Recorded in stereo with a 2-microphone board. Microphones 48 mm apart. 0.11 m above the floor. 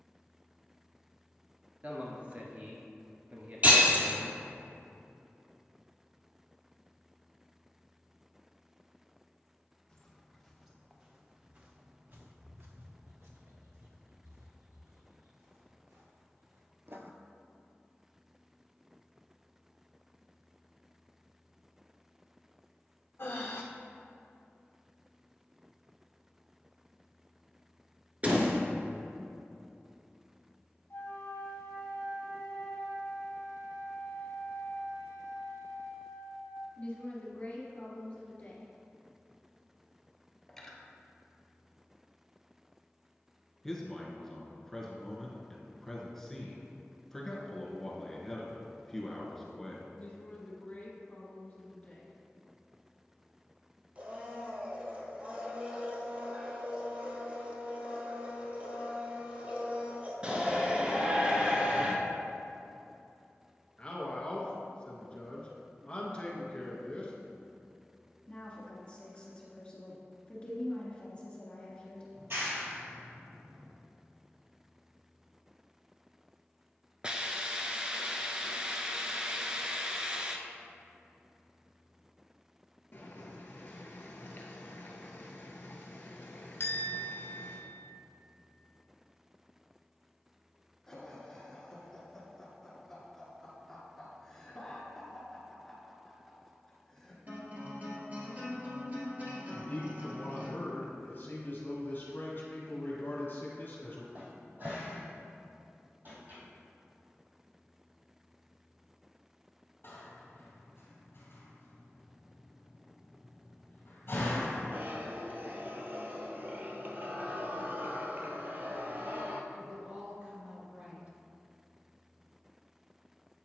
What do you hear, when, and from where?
1.8 s a man speaking: 40° right (ahead or behind), 1.4 m
3.6 s breaking glass: 35° right (ahead or behind), 1.1 m
9.9 s footsteps: 15° left (ahead or behind), 1.1 m; by 16.6 s 90° right, 3 m
16.9 s writing: 55° right (ahead or behind), 0.5 m
23.2 s breathing: 55° left (ahead or behind), 1.1 m
28.2 s a door slam: 30° right (ahead or behind), 1.1 m
30.9 s a flute: 55° left (ahead or behind), 1.7 m
36.8 s a woman speaking: 30° left (ahead or behind), 1.8 m
40.5 s cutlery clinking: 10° left (ahead or behind), 1.2 m
43.6 s a man speaking: 10° left (ahead or behind), 1.2 m
49.9 s a woman speaking: 30° left (ahead or behind), 1.2 m
54.0 s a blender: 30° right (ahead or behind), 1.4 m
60.2 s a shout: 20° right (ahead or behind), 1.3 m
63.8 s a man speaking: 25° left (ahead or behind), 1.2 m
68.3 s a woman speaking: 25° left (ahead or behind), 1.7 m
72.1 s a clap: 60° right (ahead or behind), 1.8 m
77.0 s a hiss: 20° right (ahead or behind), 0.6 m
82.9 s boiling: 50° left (ahead or behind), 1.0 m
86.6 s a bell: 50° left (ahead or behind), 0.6 m
90.9 s laughter: 10° left (ahead or behind), 1.4 m
97.3 s a guitar: 40° right (ahead or behind), 2 m
99.5 s a man speaking: 45° left (ahead or behind), 1.9 m
104.2 s a cupboard door: 50° right (ahead or behind), 2 m
109.8 s a door slam: 50° left (ahead or behind), 1.8 m
114.7 s a zipper: 45° right (ahead or behind), 0.7 m
119.5 s a woman speaking: 25° right (ahead or behind), 1.6 m